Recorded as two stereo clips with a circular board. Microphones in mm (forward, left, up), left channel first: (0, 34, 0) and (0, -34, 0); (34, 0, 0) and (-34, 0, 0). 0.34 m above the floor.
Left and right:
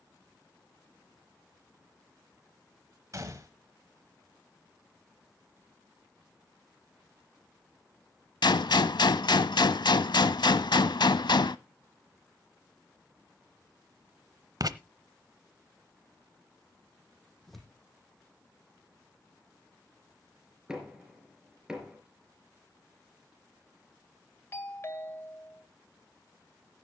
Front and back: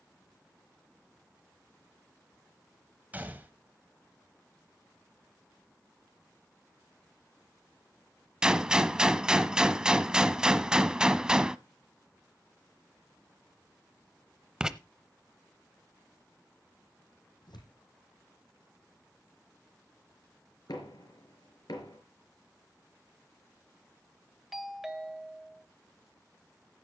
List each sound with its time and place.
3.1 s a gunshot: 120° right, 2 m
8.4 s a gunshot: 100° left, 0.5 m
14.6 s writing: 100° right, 0.7 m
17.4 s tearing paper: straight ahead, 3 m
20.7 s knocking: 10° right, 4.5 m
24.5 s a doorbell: 95° left, 1.9 m